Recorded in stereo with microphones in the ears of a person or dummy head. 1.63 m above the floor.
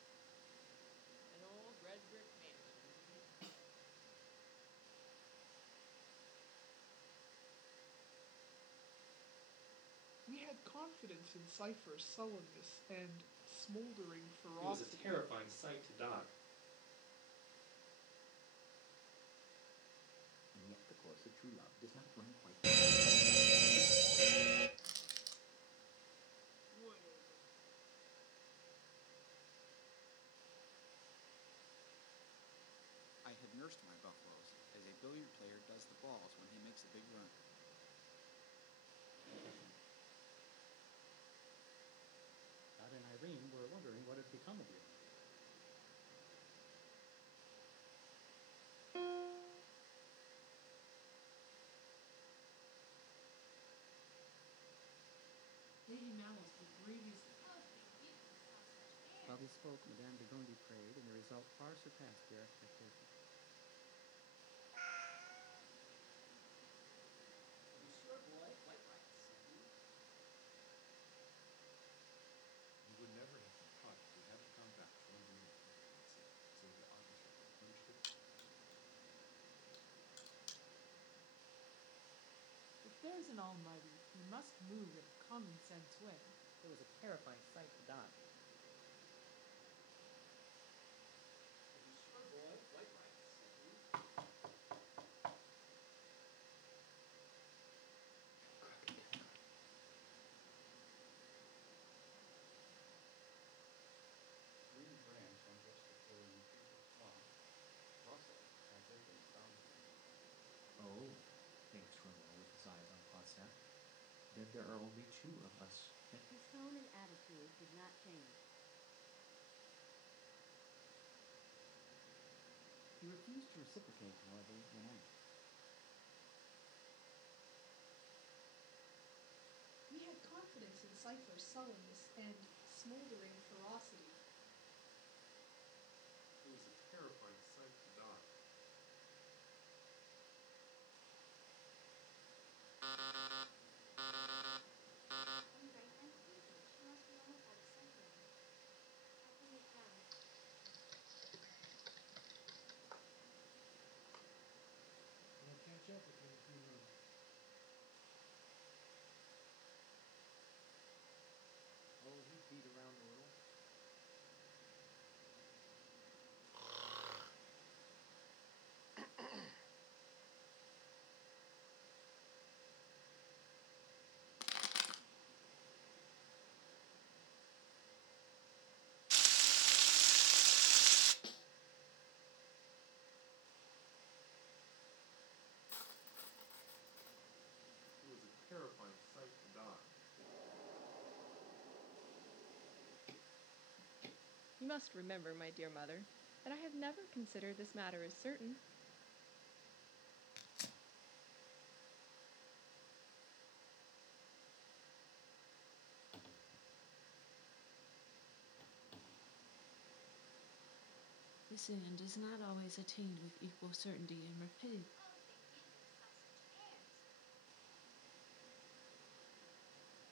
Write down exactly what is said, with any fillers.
An old red brick mansion. We had confidence in Cypher's sullenness and smoldering ferocity. It was a terrifying sight to Doc. And yet the course of true love does not run quite. Whatever. I had nursed my buffaloes as a billiard player does the balls when he makes a big run. Dot and Irene were wondering what had become of you. Lady Malice was grievously. While he spoke, Madame de Gondi prayed, and the result far surpassed their expectations. You sure, boy? Quite right, Sandy. You would never have been caught if we hadn't come back from the moon, so the officer understood. If there's an Almighty, he must move in a common sense way. It was a terrifying sight to Dot. Sure, boy, quite right, Sandy. Green branch on which the flowing creatures swung, rustled as if they found him. Oh, thinks Romeo with his eyes on Falstaff. Then there are only two of us. His tone and attitude did not change. He refused to reciprocate, however, when asked. We had confidence in Cypher's sullenness and smoldering ferocity. It was a terrifying sight to Doc. I'm very uneasy. She must be almost out of sympathy. How can we tell? I'll catch up with you in a few minutes. Oh, he beat around a little. Terrifying sight to Doc. You must remember, my dear mother, that I have never considered this matter as certain. This end is not always attained with equal certainty and rapidity.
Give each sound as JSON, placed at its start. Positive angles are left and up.
{"t": 1.3, "sound": "a woman speaking", "side_deg": 5, "distance_m": 1.4}
{"t": 3.4, "sound": "a snare drum", "side_deg": -10, "distance_m": 6.5}
{"t": 10.3, "sound": "a woman speaking", "side_deg": -10, "distance_m": 1.4}
{"t": 14.6, "sound": "a man speaking", "side_deg": -50, "distance_m": 3.5}
{"t": 20.5, "sound": "a man speaking", "side_deg": 20, "distance_m": 1.3}
{"t": 22.6, "sound": "a fire alarm", "side_deg": -25, "distance_m": 1.0}
{"t": 24.8, "sound": "crushing", "side_deg": -20, "distance_m": 0.9}
{"t": 26.7, "sound": "a woman speaking", "side_deg": -5, "distance_m": 1.8}
{"t": 33.2, "sound": "a man speaking", "side_deg": 70, "distance_m": 0.5}
{"t": 39.2, "sound": "a drawer", "side_deg": -40, "distance_m": 3.0}
{"t": 42.8, "sound": "a man speaking", "side_deg": -60, "distance_m": 0.9}
{"t": 49.0, "sound": "a piano", "side_deg": -20, "distance_m": 0.6}
{"t": 55.9, "sound": "a woman speaking", "side_deg": 75, "distance_m": 3.5}
{"t": 57.4, "sound": "a woman speaking", "side_deg": 70, "distance_m": 3.5}
{"t": 59.3, "sound": "a man speaking", "side_deg": -65, "distance_m": 0.6}
{"t": 64.7, "sound": "a cat meowing", "side_deg": -40, "distance_m": 1.5}
{"t": 67.7, "sound": "a man speaking", "side_deg": -60, "distance_m": 4.0}
{"t": 72.8, "sound": "a man speaking", "side_deg": 55, "distance_m": 1.6}
{"t": 78.0, "sound": "a crack", "side_deg": 65, "distance_m": 3.5}
{"t": 82.8, "sound": "a woman speaking", "side_deg": -25, "distance_m": 0.9}
{"t": 86.6, "sound": "a man speaking", "side_deg": -40, "distance_m": 0.6}
{"t": 91.8, "sound": "a man speaking", "side_deg": -60, "distance_m": 3.5}
{"t": 93.9, "sound": "knocking", "side_deg": -60, "distance_m": 0.7}
{"t": 98.4, "sound": "whispering", "side_deg": 55, "distance_m": 1.3}
{"t": 104.6, "sound": "a man speaking", "side_deg": -25, "distance_m": 5.5}
{"t": 110.8, "sound": "a man speaking", "side_deg": -10, "distance_m": 1.5}
{"t": 116.3, "sound": "a woman speaking", "side_deg": -10, "distance_m": 1.0}
{"t": 123.0, "sound": "a man speaking", "side_deg": 25, "distance_m": 0.9}
{"t": 129.9, "sound": "a woman speaking", "side_deg": -25, "distance_m": 3.5}
{"t": 136.4, "sound": "a man speaking", "side_deg": 60, "distance_m": 1.9}
{"t": 142.8, "sound": "an alarm clock", "side_deg": -15, "distance_m": 1.5}
{"t": 145.5, "sound": "a woman speaking", "side_deg": -15, "distance_m": 5.0}
{"t": 150.1, "sound": "typing on a keyboard", "side_deg": -20, "distance_m": 0.7}
{"t": 152.8, "sound": "footsteps", "side_deg": -20, "distance_m": 4.0}
{"t": 155.4, "sound": "a man speaking", "side_deg": 50, "distance_m": 1.7}
{"t": 162.0, "sound": "a man speaking", "side_deg": 20, "distance_m": 1.6}
{"t": 166.5, "sound": "snoring", "side_deg": -15, "distance_m": 2.5}
{"t": 169.0, "sound": "throat clearing", "side_deg": -5, "distance_m": 0.5}
{"t": 174.4, "sound": "a pop", "side_deg": 70, "distance_m": 1.2}
{"t": 179.1, "sound": "frying", "side_deg": -80, "distance_m": 0.9}
{"t": 181.2, "sound": "a snare drum", "side_deg": 25, "distance_m": 0.8}
{"t": 185.7, "sound": "cutlery clinking", "side_deg": 10, "distance_m": 1.4}
{"t": 188.0, "sound": "a man speaking", "side_deg": 5, "distance_m": 2.5}
{"t": 190.2, "sound": "an explosion", "side_deg": -40, "distance_m": 2.0}
{"t": 193.1, "sound": "ticking", "side_deg": -15, "distance_m": 1.7}
{"t": 194.6, "sound": "a woman speaking", "side_deg": -10, "distance_m": 0.6}
{"t": 200.4, "sound": "tearing paper", "side_deg": 50, "distance_m": 0.7}
{"t": 206.1, "sound": "a cupboard door", "side_deg": 10, "distance_m": 0.7}
{"t": 211.5, "sound": "a woman speaking", "side_deg": 60, "distance_m": 0.8}
{"t": 214.9, "sound": "a woman speaking", "side_deg": -80, "distance_m": 6.0}